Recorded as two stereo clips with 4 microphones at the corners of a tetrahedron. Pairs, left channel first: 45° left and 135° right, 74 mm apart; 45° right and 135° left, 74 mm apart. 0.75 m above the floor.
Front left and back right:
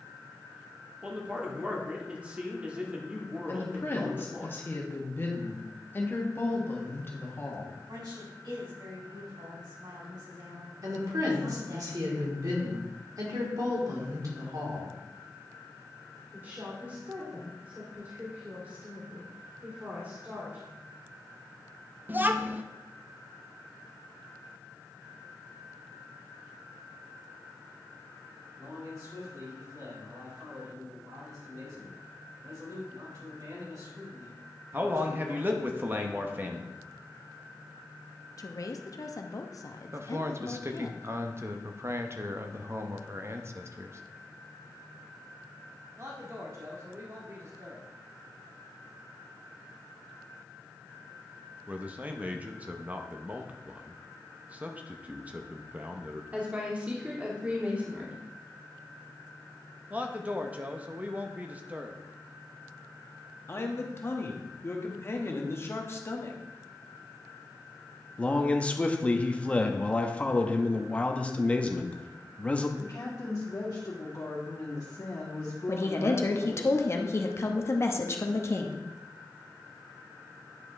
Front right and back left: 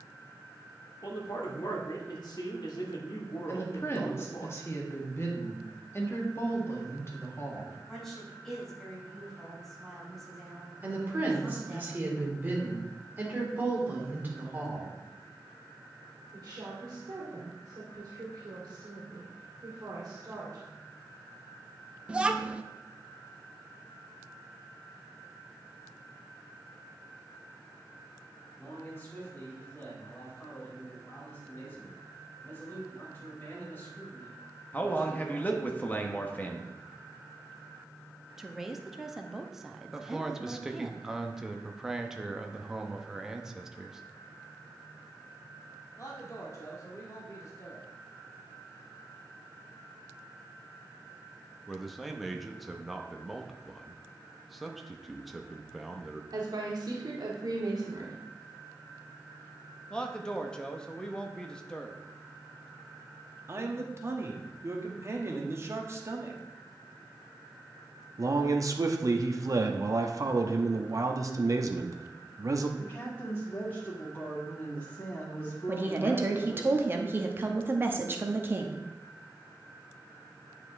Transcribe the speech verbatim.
On the part of Margaret, it seemed as if a new And the world had dawned prince, upon as he her. had been bidden, entered boldly into the hall. "Friendship is very beautiful," smiled Missus Allen. And the prince, "Some as he day." had been bidden, entered boldly into the hall. "We shall discover them," said Petruchio cynically, "before I start." Long and swiftly he fled, while I followed him in the wildest amazement, resolute not to abandon a scrutiny. How long have you lived with the Langmore family? To raise the dress on both sides. But Florence was sticking on to the proprietor of the home of her ancestors. Lock the door, Joe, so we won't be disturbed. Where the same agents have not been multiplied, substitutes have been found that are... As by a secret of Freemasonry. Lock the door, Joe, so we won't be disturbed. I am the Tunny, your companion in the shark's stomach. Long and swiftly he fled, while I followed him in the wildest amazement, resolute. The captain's vegetable garden in the sand was When he had entered, he told him he had come with a message from the king.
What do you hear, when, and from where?
1.0 s a man speaking: 65° right, 1.5 m
3.5 s a woman speaking: 5° right, 1.5 m
7.9 s a woman speaking: 130° right, 4 m
10.8 s a woman speaking: 160° right, 2.5 m
16.3 s a woman speaking: 165° left, 2 m
22.1 s a child speaking: 170° right, 0.5 m
28.6 s a man speaking: 105° right, 4 m
34.7 s a man speaking: 95° right, 0.9 m
38.4 s a woman speaking: 55° left, 0.8 m
39.9 s a man speaking: 150° right, 0.7 m
46.0 s a man speaking: 90° right, 1.4 m
51.7 s a man speaking: 140° right, 0.7 m
56.3 s a woman speaking: 155° left, 1.5 m
59.9 s a man speaking: 105° right, 0.7 m
63.5 s a man speaking: 90° left, 1.1 m
68.2 s a man speaking: 115° left, 0.8 m
72.8 s a woman speaking: straight ahead, 1.9 m
75.7 s a woman speaking: 85° left, 0.9 m